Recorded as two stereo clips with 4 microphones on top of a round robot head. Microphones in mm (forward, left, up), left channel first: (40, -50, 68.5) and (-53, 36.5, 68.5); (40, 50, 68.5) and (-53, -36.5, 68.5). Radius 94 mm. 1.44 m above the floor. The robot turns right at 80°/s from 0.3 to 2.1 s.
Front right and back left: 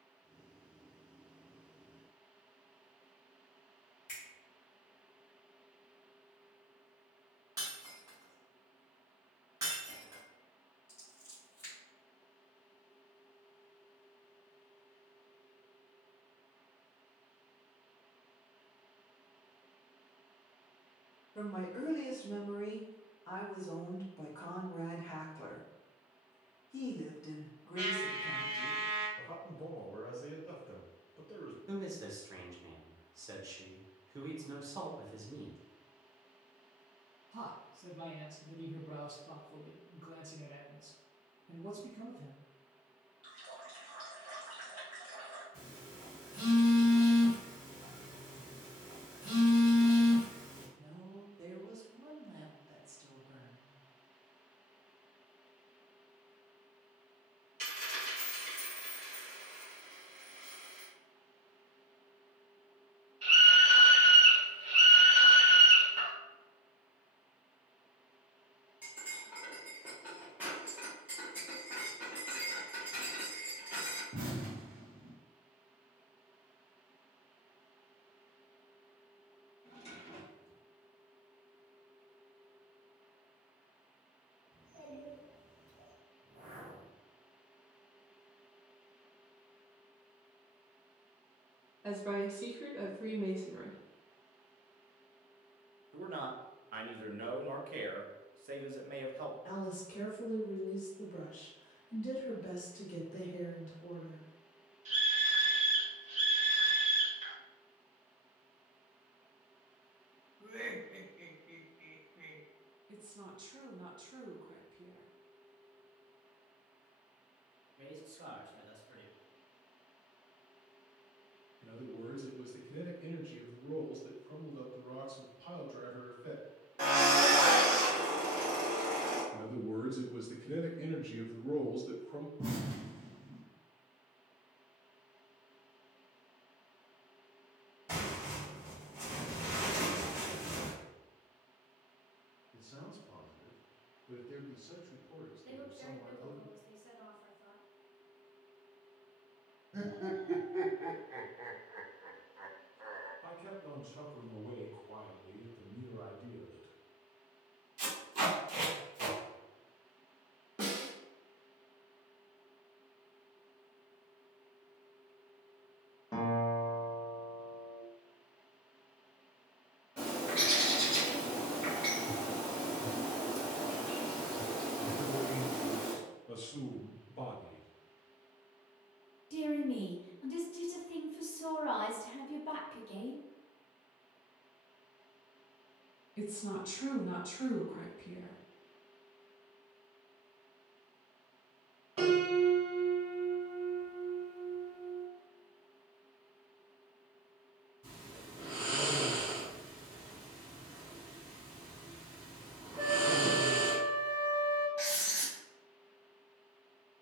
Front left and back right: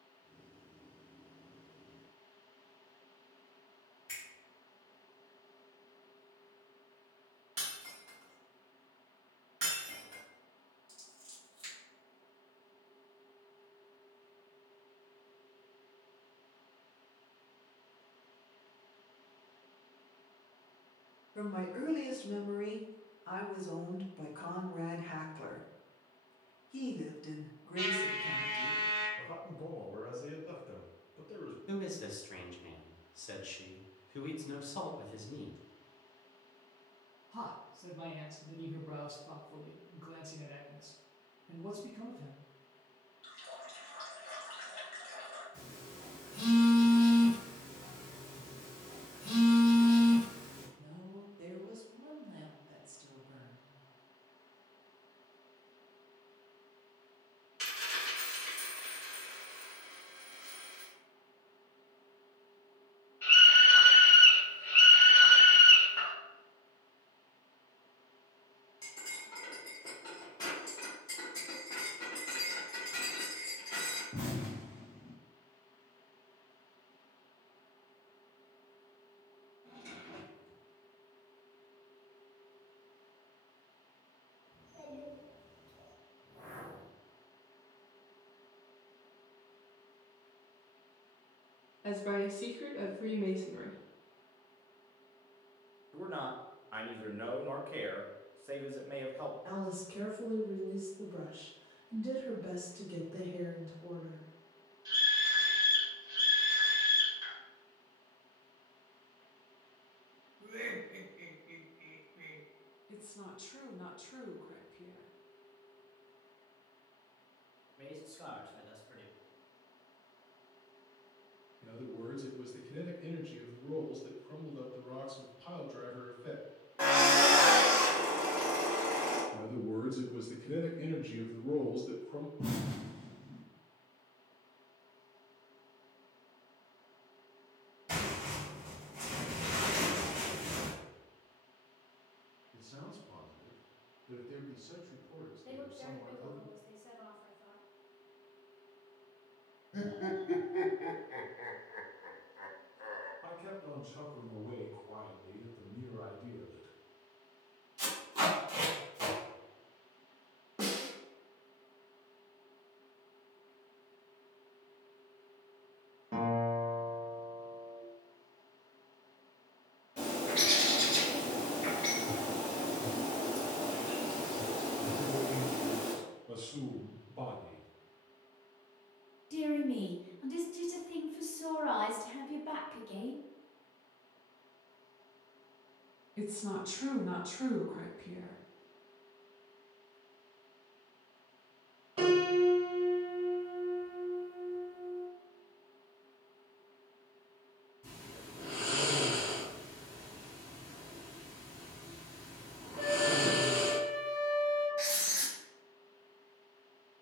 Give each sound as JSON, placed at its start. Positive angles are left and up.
{"t": 4.1, "sound": "a finger snap", "azimuth_deg": -25, "distance_m": 0.6}
{"t": 7.6, "sound": "breaking glass", "azimuth_deg": -160, "distance_m": 0.7}
{"t": 10.9, "sound": "scissors", "azimuth_deg": -105, "distance_m": 0.7}
{"t": 21.4, "sound": "a woman speaking", "azimuth_deg": 25, "distance_m": 0.5}
{"t": 27.8, "sound": "a trumpet", "azimuth_deg": 60, "distance_m": 0.8}
{"t": 29.2, "sound": "a man speaking", "azimuth_deg": 55, "distance_m": 0.6}
{"t": 31.7, "sound": "a man speaking", "azimuth_deg": 70, "distance_m": 0.6}
{"t": 37.3, "sound": "a man speaking", "azimuth_deg": 160, "distance_m": 1.5}
{"t": 43.2, "sound": "a running tap", "azimuth_deg": 80, "distance_m": 0.9}
{"t": 45.5, "sound": "a phone buzzing", "azimuth_deg": 45, "distance_m": 1.1}
{"t": 50.8, "sound": "a woman speaking", "azimuth_deg": -160, "distance_m": 0.6}
{"t": 57.6, "sound": "a dropped coin", "azimuth_deg": 135, "distance_m": 0.8}
{"t": 63.2, "sound": "a scream", "azimuth_deg": 115, "distance_m": 0.6}
{"t": 68.8, "sound": "cutlery clinking", "azimuth_deg": 65, "distance_m": 0.5}
{"t": 74.1, "sound": "an explosion", "azimuth_deg": 150, "distance_m": 0.9}
{"t": 79.6, "sound": "a drawer", "azimuth_deg": -75, "distance_m": 1.0}
{"t": 84.5, "sound": "a child speaking", "azimuth_deg": 160, "distance_m": 1.4}
{"t": 86.2, "sound": "a whoosh", "azimuth_deg": 145, "distance_m": 0.9}
{"t": 91.8, "sound": "a woman speaking", "azimuth_deg": 65, "distance_m": 0.7}
{"t": 95.9, "sound": "a man speaking", "azimuth_deg": 150, "distance_m": 0.5}
{"t": 99.5, "sound": "a woman speaking", "azimuth_deg": -65, "distance_m": 0.6}
{"t": 104.8, "sound": "a scream", "azimuth_deg": 165, "distance_m": 1.1}
{"t": 110.4, "sound": "laughter", "azimuth_deg": -140, "distance_m": 0.6}
{"t": 112.9, "sound": "a woman speaking", "azimuth_deg": 90, "distance_m": 0.5}
{"t": 117.8, "sound": "a man speaking", "azimuth_deg": 135, "distance_m": 1.0}
{"t": 121.6, "sound": "a man speaking", "azimuth_deg": 130, "distance_m": 1.1}
{"t": 126.8, "sound": "a drill", "azimuth_deg": 145, "distance_m": 1.2}
{"t": 129.3, "sound": "a man speaking", "azimuth_deg": 60, "distance_m": 0.7}
{"t": 132.4, "sound": "an explosion", "azimuth_deg": 90, "distance_m": 1.3}
{"t": 137.9, "sound": "tearing paper", "azimuth_deg": -150, "distance_m": 1.1}
{"t": 142.5, "sound": "a man speaking", "azimuth_deg": -130, "distance_m": 0.7}
{"t": 145.4, "sound": "a woman speaking", "azimuth_deg": 150, "distance_m": 0.8}
{"t": 149.7, "sound": "laughter", "azimuth_deg": 70, "distance_m": 0.5}
{"t": 153.2, "sound": "a man speaking", "azimuth_deg": 155, "distance_m": 0.9}
{"t": 157.8, "sound": "tape being pulled", "azimuth_deg": 160, "distance_m": 1.0}
{"t": 160.6, "sound": "a snare drum", "azimuth_deg": 155, "distance_m": 0.9}
{"t": 166.1, "sound": "a guitar", "azimuth_deg": -100, "distance_m": 0.7}
{"t": 170.0, "sound": "a bird", "azimuth_deg": 65, "distance_m": 1.4}
{"t": 174.9, "sound": "a man speaking", "azimuth_deg": -80, "distance_m": 0.8}
{"t": 179.3, "sound": "a woman speaking", "azimuth_deg": 5, "distance_m": 0.6}
{"t": 186.2, "sound": "a woman speaking", "azimuth_deg": -20, "distance_m": 0.9}
{"t": 192.0, "sound": "a piano", "azimuth_deg": 175, "distance_m": 0.6}
{"t": 197.8, "sound": "snoring", "azimuth_deg": 105, "distance_m": 1.5}
{"t": 202.8, "sound": "a flute", "azimuth_deg": -150, "distance_m": 0.8}
{"t": 204.8, "sound": "writing", "azimuth_deg": -110, "distance_m": 1.5}